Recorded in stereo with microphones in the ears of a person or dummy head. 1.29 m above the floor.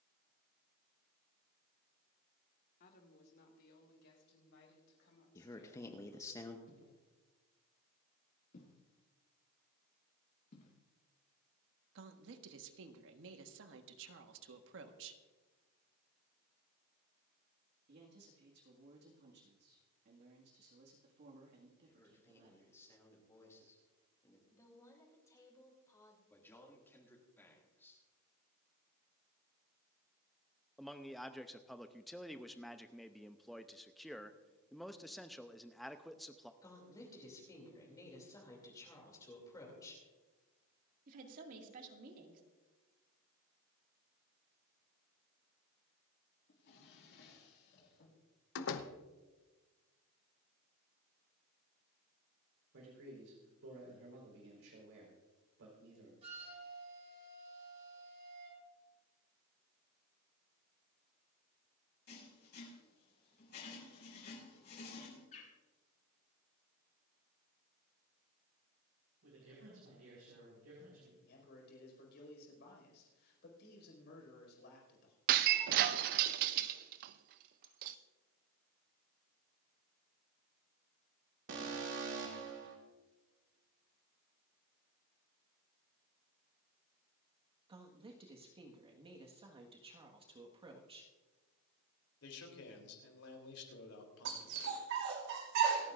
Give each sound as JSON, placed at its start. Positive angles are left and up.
{"t": 2.8, "sound": "a woman speaking", "side_deg": 50, "distance_m": 2.0}
{"t": 5.3, "sound": "a man speaking", "side_deg": 20, "distance_m": 0.8}
{"t": 6.7, "sound": "footsteps", "side_deg": 60, "distance_m": 6.0}
{"t": 11.9, "sound": "a woman speaking", "side_deg": -70, "distance_m": 1.4}
{"t": 17.9, "sound": "a man speaking", "side_deg": -60, "distance_m": 2.0}
{"t": 21.8, "sound": "a man speaking", "side_deg": 15, "distance_m": 2.5}
{"t": 24.5, "sound": "a woman speaking", "side_deg": 20, "distance_m": 3.0}
{"t": 26.3, "sound": "a man speaking", "side_deg": 10, "distance_m": 2.5}
{"t": 30.8, "sound": "a man speaking", "side_deg": 0, "distance_m": 0.5}
{"t": 36.6, "sound": "a woman speaking", "side_deg": 20, "distance_m": 3.0}
{"t": 41.1, "sound": "a woman speaking", "side_deg": -50, "distance_m": 2.0}
{"t": 46.5, "sound": "a drawer", "side_deg": 65, "distance_m": 3.0}
{"t": 48.5, "sound": "a door slam", "side_deg": 85, "distance_m": 0.9}
{"t": 52.7, "sound": "a man speaking", "side_deg": -85, "distance_m": 4.0}
{"t": 56.2, "sound": "a flute", "side_deg": -35, "distance_m": 5.0}
{"t": 62.1, "sound": "writing", "side_deg": 60, "distance_m": 6.5}
{"t": 65.3, "sound": "a bird", "side_deg": 50, "distance_m": 4.5}
{"t": 69.2, "sound": "a man speaking", "side_deg": -85, "distance_m": 5.0}
{"t": 71.2, "sound": "a man speaking", "side_deg": 60, "distance_m": 5.0}
{"t": 75.3, "sound": "breaking glass", "side_deg": -50, "distance_m": 0.6}
{"t": 81.5, "sound": "an alarm", "side_deg": -65, "distance_m": 2.5}
{"t": 87.7, "sound": "a woman speaking", "side_deg": -30, "distance_m": 1.6}
{"t": 92.2, "sound": "a man speaking", "side_deg": 85, "distance_m": 3.5}
{"t": 94.2, "sound": "a dog barking", "side_deg": -65, "distance_m": 2.0}